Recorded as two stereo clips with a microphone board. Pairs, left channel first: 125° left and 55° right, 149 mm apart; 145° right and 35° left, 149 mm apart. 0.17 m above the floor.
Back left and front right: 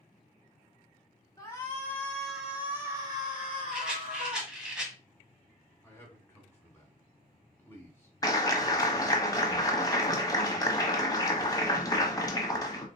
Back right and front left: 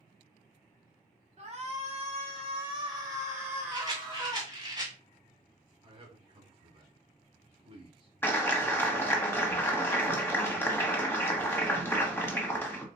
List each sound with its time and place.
1.4 s a shout: 60° left, 1.9 m; by 4.5 s 60° right, 2 m
3.7 s a rattle: 20° left, 1.2 m
5.8 s a man speaking: 55° left, 1.4 m
8.2 s a clap: 155° left, 0.9 m